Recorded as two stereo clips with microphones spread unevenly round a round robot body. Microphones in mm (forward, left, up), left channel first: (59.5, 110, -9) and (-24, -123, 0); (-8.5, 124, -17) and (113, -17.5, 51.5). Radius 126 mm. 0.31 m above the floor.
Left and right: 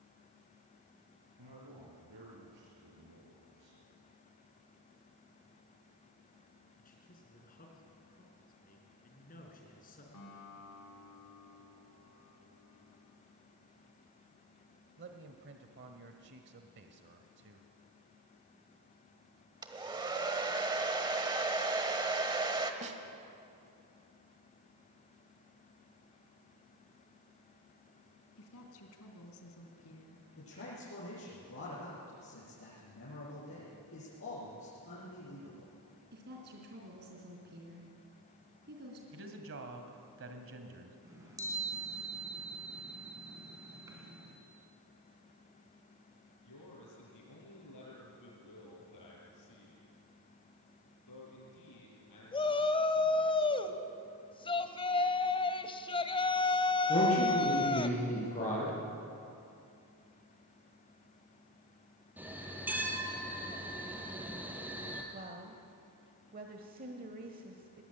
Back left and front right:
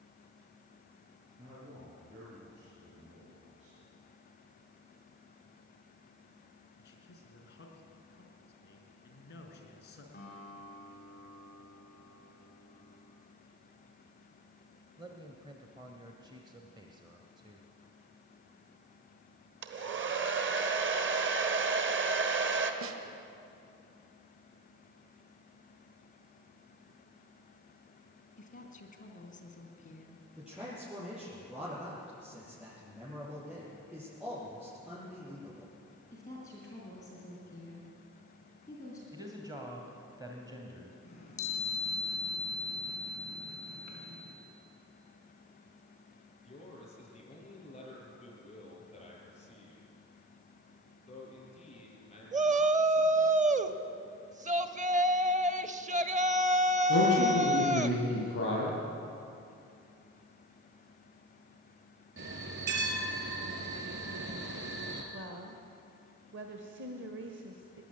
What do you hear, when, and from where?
1.4 s a man speaking: 120° right, 6.5 m
6.8 s a man speaking: 125° left, 4 m
10.1 s a guitar: 100° left, 7 m
15.0 s a man speaking: 135° right, 1.2 m
19.6 s a hair dryer: 45° right, 1.5 m
22.8 s a snare drum: 50° right, 1.5 m
28.4 s a woman speaking: 100° left, 3 m
30.4 s a man speaking: 35° left, 7 m
36.1 s a woman speaking: 160° right, 3.5 m
39.1 s a woman speaking: 135° right, 2.5 m
41.0 s a chime: 170° left, 3.5 m
46.4 s a man speaking: 75° left, 7.5 m
52.3 s a shout: 10° left, 1.5 m
56.9 s a man speaking: 130° left, 8 m
62.2 s a bell: 25° right, 3 m
65.1 s a woman speaking: 70° right, 1.5 m